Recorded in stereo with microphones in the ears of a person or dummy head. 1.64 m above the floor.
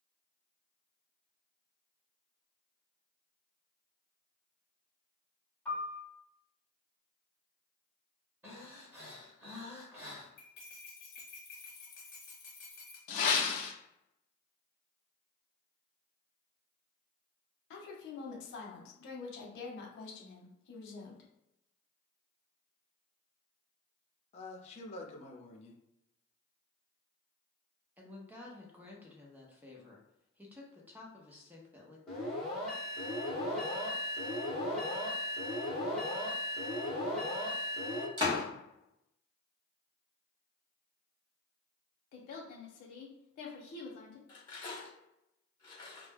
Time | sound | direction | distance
5.7 | a piano | 10° left (ahead or behind) | 1.6 m
8.4 | breathing | 10° right (ahead or behind) | 0.7 m
10.4 | cutlery clinking | 50° left (ahead or behind) | 1.1 m
13.1 | a whoosh | 45° left (ahead or behind) | 0.6 m
17.7 | a woman speaking | 75° left (ahead or behind) | 0.8 m
24.3 | a man speaking | 40° left (ahead or behind) | 0.7 m
28.0 | a woman speaking | 10° right (ahead or behind) | 0.6 m
32.1 | an alarm | 5° left (ahead or behind) | 1.0 m
38.2 | a door slam | 30° right (ahead or behind) | 0.8 m
42.1 | a woman speaking | 50° left (ahead or behind) | 0.5 m
44.3 | cutlery clinking | 30° left (ahead or behind) | 1.1 m